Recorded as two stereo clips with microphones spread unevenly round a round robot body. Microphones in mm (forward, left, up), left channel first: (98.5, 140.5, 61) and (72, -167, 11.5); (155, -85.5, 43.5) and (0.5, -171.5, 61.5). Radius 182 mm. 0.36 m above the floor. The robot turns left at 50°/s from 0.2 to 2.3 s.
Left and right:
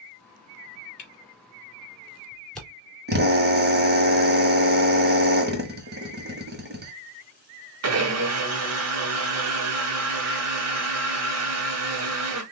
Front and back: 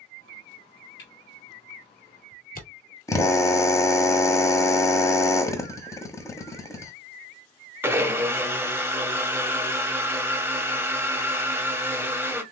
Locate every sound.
1.0 s a camera shutter: 60° left, 2.5 m; by 2.7 s 5° right, 2.5 m
3.1 s a drill: 45° right, 1.4 m
7.8 s a blender: 70° right, 1.3 m